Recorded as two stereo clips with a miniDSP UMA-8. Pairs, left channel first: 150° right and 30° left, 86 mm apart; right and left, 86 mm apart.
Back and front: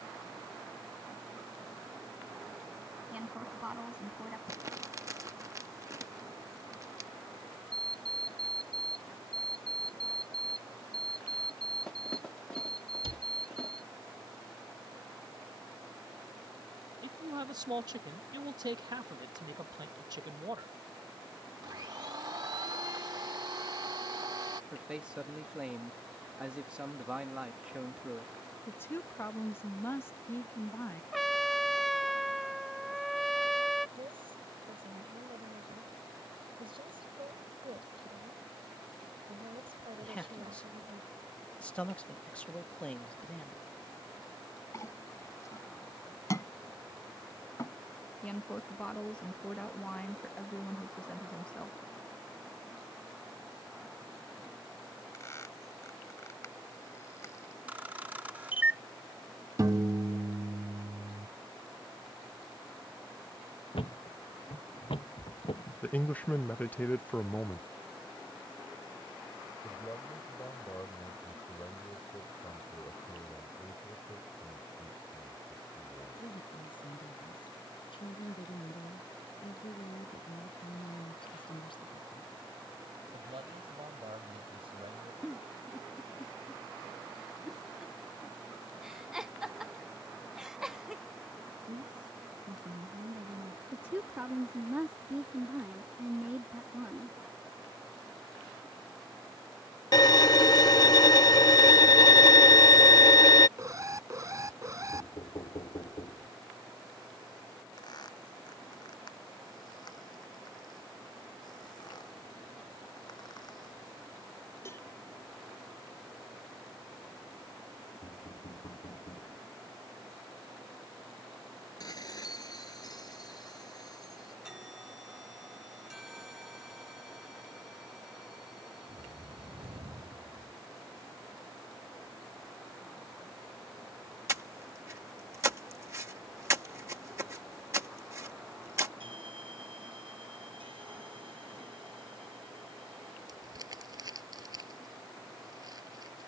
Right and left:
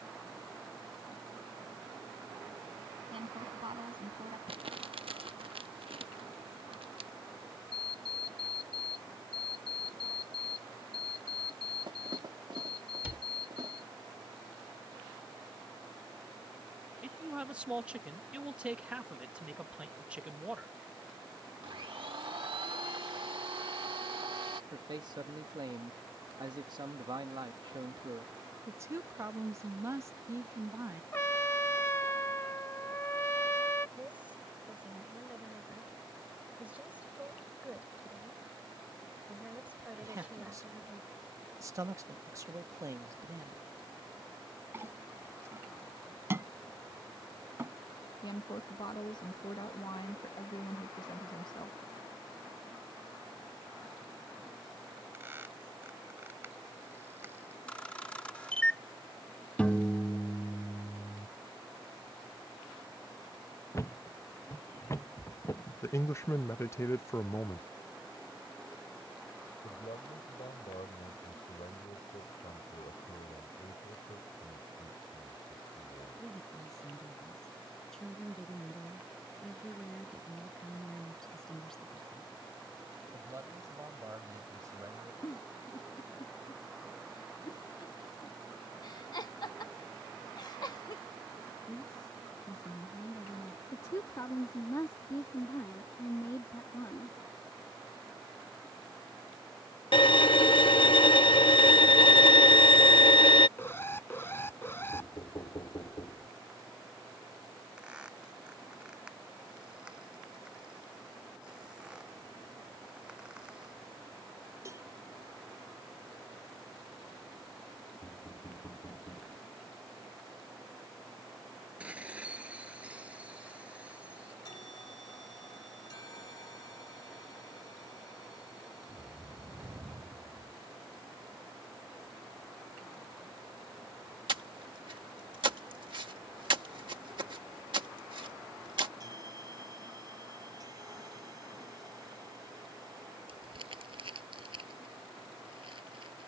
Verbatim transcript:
Then Coke bottles and pour it up. If you have a small chicken, it will take half of it to make a pint of chicken water. Her face suddenly flamed, as if some divine light shone through it. The two problems must be combined. This doesn't is just for good today. I know it's part of the tradition. The stomach's been extra well cleansed today. He uncorked the bottles and poured out wine for everyone who presented himself. The Englishman meditated for a moment. His lovely bombardment and surrender of Fort Sumter appeared on April thirteenth, eighteen sixty-one. Everything symbolized. Children digging there, everywhere the American knows the symbols of the country. The bloodiest bombardment and surrender. The two problems must be combined and made but one.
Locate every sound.
3.1 s a woman speaking: 100° left; by 4.4 s 110° left
4.5 s crumpling: 85° left
7.7 s an alarm clock: 130° left
13.0 s a cupboard door: 20° left
17.0 s a man speaking: 15° left
21.6 s a blender: 70° left
24.7 s a man speaking: 105° left
28.7 s a woman speaking: 145° left
31.1 s a trumpet: 65° right
34.0 s a woman speaking: 15° left
40.0 s a man speaking: 135° left
44.7 s a clink: 155° left
48.2 s a woman speaking: 75° right
55.1 s a squeak: 155° left
57.7 s a camera shutter: 25° right
59.6 s a piano: 15° right
63.7 s a thud: 145° right
65.8 s a man speaking: 95° right
69.6 s a man speaking: 90° right
76.2 s a woman speaking: 175° right
83.1 s a man speaking: 35° left
85.2 s a giggle: 55° right
91.7 s a woman speaking: 10° right
93.7 s a woman speaking: 40° right
99.9 s a violin: 110° right
103.6 s an alarm: 25° right
104.9 s knocking: 125° right
107.8 s a squeak: 170° left
114.7 s a cowbell: 150° left
118.0 s knocking: 145° right
121.8 s dishes clattering: 165° left
124.5 s a bell: 55° right
128.9 s a whoosh: 25° left
134.3 s breathing: 85° left
139.0 s a bell: 45° left
143.3 s crumpling: 75° left